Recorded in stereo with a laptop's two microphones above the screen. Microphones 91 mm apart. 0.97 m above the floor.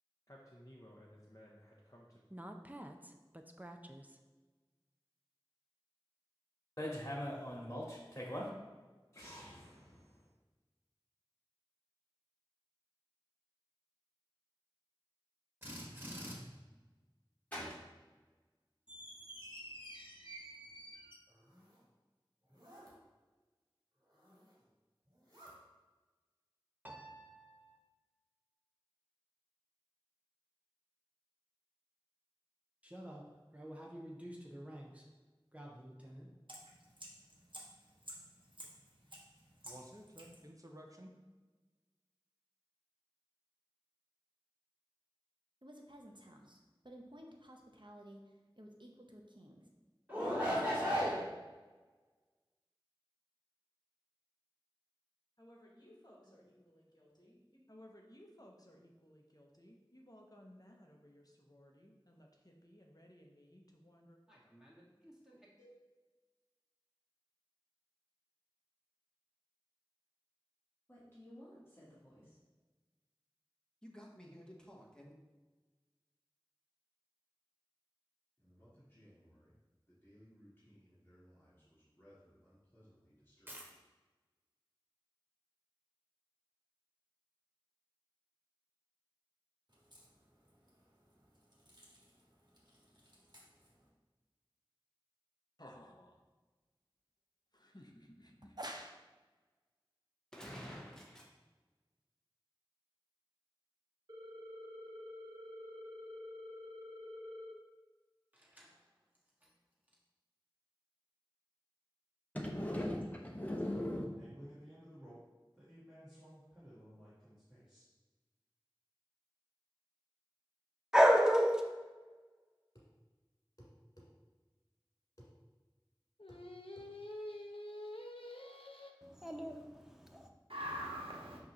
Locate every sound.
0.3 s a man speaking: 40° left (ahead or behind), 0.6 m
2.3 s a woman speaking: 15° right (ahead or behind), 0.6 m
6.8 s hammering: 35° left (ahead or behind), 1.3 m
9.1 s an explosion: 30° left (ahead or behind), 1.0 m
15.6 s a drill: 25° right (ahead or behind), 1.9 m
17.5 s a door slam: 15° left (ahead or behind), 1.8 m
18.9 s a squeak: 65° left (ahead or behind), 0.8 m
21.3 s a zipper: 50° right (ahead or behind), 1.8 m
26.9 s a piano: 25° right (ahead or behind), 0.7 m
32.8 s a man speaking: 15° right (ahead or behind), 0.8 m
36.5 s dripping: 65° right (ahead or behind), 0.9 m
39.6 s a man speaking: 35° right (ahead or behind), 0.7 m
45.6 s a woman speaking: 60° right (ahead or behind), 0.7 m
50.1 s a shout: 20° right (ahead or behind), 2.5 m
55.4 s a woman speaking: 50° left (ahead or behind), 1.2 m
57.7 s a woman speaking: 45° left (ahead or behind), 0.7 m
64.3 s a man speaking: 5° right (ahead or behind), 1.9 m
65.6 s a cowbell: 10° right (ahead or behind), 3 m
70.9 s a woman speaking: 25° left (ahead or behind), 1.4 m
73.8 s a man speaking: 10° left (ahead or behind), 1.1 m
78.4 s a man speaking: 20° left (ahead or behind), 3 m
83.5 s a dropped coin: 25° right (ahead or behind), 0.7 m
89.7 s a crack: 50° right (ahead or behind), 1.5 m
95.6 s laughter: 50° left (ahead or behind), 0.6 m
98.4 s a crack: 50° right (ahead or behind), 0.5 m
100.3 s a gunshot: 5° left (ahead or behind), 0.7 m
104.1 s a ringtone: 55° right (ahead or behind), 0.8 m
108.3 s keys jangling: 20° right (ahead or behind), 0.8 m
112.3 s a sliding door: 20° left (ahead or behind), 0.8 m
114.2 s a man speaking: 5° right (ahead or behind), 1.3 m
120.9 s a dog barking: 5° right (ahead or behind), 0.5 m
122.8 s a thud: 40° left (ahead or behind), 1.4 m
126.2 s singing: 80° left, 0.6 m
129.0 s a child speaking: 5° right (ahead or behind), 0.8 m
130.5 s a scream: 85° right, 1.2 m